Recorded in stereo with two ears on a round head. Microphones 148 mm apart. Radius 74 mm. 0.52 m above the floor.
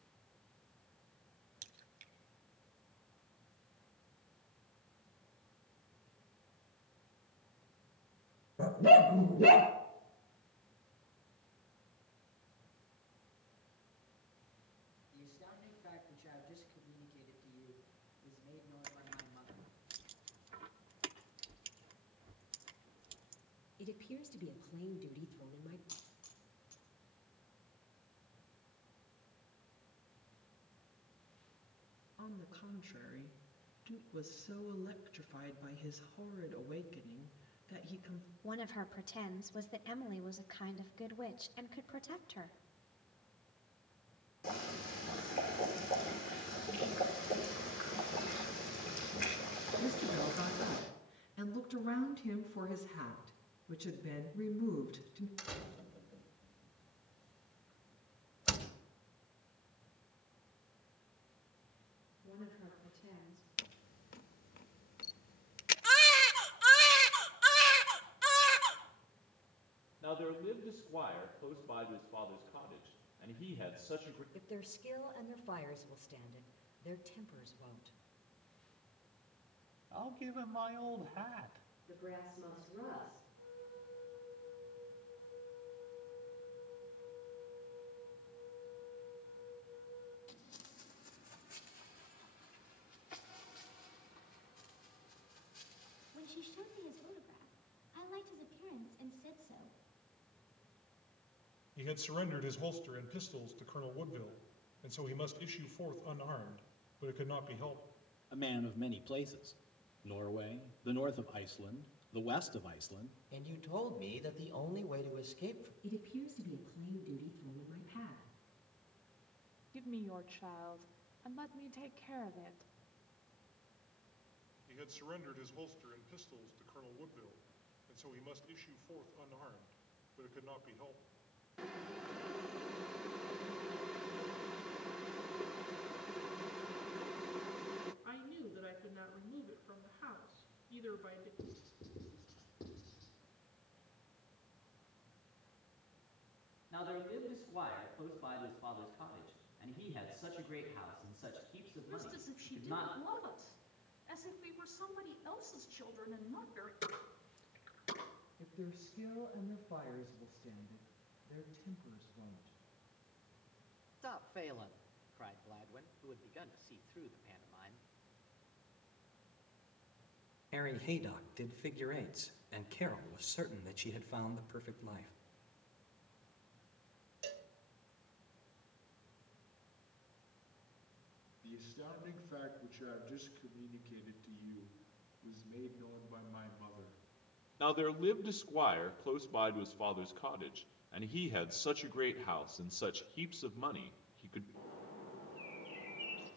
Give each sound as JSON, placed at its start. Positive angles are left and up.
{"t": 1.6, "sound": "a crack", "side_deg": -45, "distance_m": 0.9}
{"t": 8.6, "sound": "a dog barking", "side_deg": 60, "distance_m": 3.0}
{"t": 15.1, "sound": "a man speaking", "side_deg": 60, "distance_m": 4.0}
{"t": 18.8, "sound": "crushing", "side_deg": -30, "distance_m": 0.7}
{"t": 23.8, "sound": "a woman speaking", "side_deg": 55, "distance_m": 1.6}
{"t": 25.9, "sound": "a dropped coin", "side_deg": 25, "distance_m": 2.5}
{"t": 32.2, "sound": "a woman speaking", "side_deg": 70, "distance_m": 3.5}
{"t": 38.4, "sound": "a woman speaking", "side_deg": 25, "distance_m": 1.4}
{"t": 44.4, "sound": "boiling", "side_deg": 55, "distance_m": 8.0}
{"t": 49.8, "sound": "a woman speaking", "side_deg": 75, "distance_m": 5.5}
{"t": 55.4, "sound": "a door slam", "side_deg": 5, "distance_m": 2.0}
{"t": 62.2, "sound": "a woman speaking", "side_deg": 85, "distance_m": 8.5}
{"t": 63.6, "sound": "a camera shutter", "side_deg": 55, "distance_m": 0.6}
{"t": 65.8, "sound": "a baby crying", "side_deg": 0, "distance_m": 1.3}
{"t": 70.0, "sound": "a man speaking", "side_deg": 50, "distance_m": 2.5}
{"t": 74.3, "sound": "a woman speaking", "side_deg": 40, "distance_m": 2.5}
{"t": 79.9, "sound": "a man speaking", "side_deg": -25, "distance_m": 1.0}
{"t": 81.9, "sound": "a woman speaking", "side_deg": 65, "distance_m": 8.5}
{"t": 83.4, "sound": "a flute", "side_deg": 65, "distance_m": 5.0}
{"t": 90.3, "sound": "footsteps", "side_deg": 45, "distance_m": 0.9}
{"t": 96.1, "sound": "a woman speaking", "side_deg": 55, "distance_m": 4.5}
{"t": 101.8, "sound": "a man speaking", "side_deg": 35, "distance_m": 2.0}
{"t": 108.3, "sound": "a man speaking", "side_deg": 30, "distance_m": 1.1}
{"t": 113.3, "sound": "a man speaking", "side_deg": 50, "distance_m": 2.5}
{"t": 115.8, "sound": "a woman speaking", "side_deg": 50, "distance_m": 5.0}
{"t": 119.7, "sound": "a woman speaking", "side_deg": 10, "distance_m": 1.2}
{"t": 124.7, "sound": "a man speaking", "side_deg": -5, "distance_m": 1.8}
{"t": 131.6, "sound": "boiling", "side_deg": -5, "distance_m": 0.6}
{"t": 138.0, "sound": "a woman speaking", "side_deg": 75, "distance_m": 4.5}
{"t": 141.4, "sound": "writing", "side_deg": 60, "distance_m": 6.5}
{"t": 146.7, "sound": "a man speaking", "side_deg": 55, "distance_m": 3.5}
{"t": 151.9, "sound": "a woman speaking", "side_deg": 60, "distance_m": 4.0}
{"t": 156.8, "sound": "a pop", "side_deg": 45, "distance_m": 7.0}
{"t": 158.4, "sound": "a woman speaking", "side_deg": 70, "distance_m": 2.5}
{"t": 164.0, "sound": "a man speaking", "side_deg": 10, "distance_m": 1.3}
{"t": 170.5, "sound": "a man speaking", "side_deg": 60, "distance_m": 2.0}
{"t": 177.2, "sound": "a cowbell", "side_deg": -65, "distance_m": 0.7}
{"t": 181.4, "sound": "a man speaking", "side_deg": 50, "distance_m": 5.5}
{"t": 187.6, "sound": "a man speaking", "side_deg": 30, "distance_m": 1.1}
{"t": 194.5, "sound": "a bird", "side_deg": 70, "distance_m": 8.0}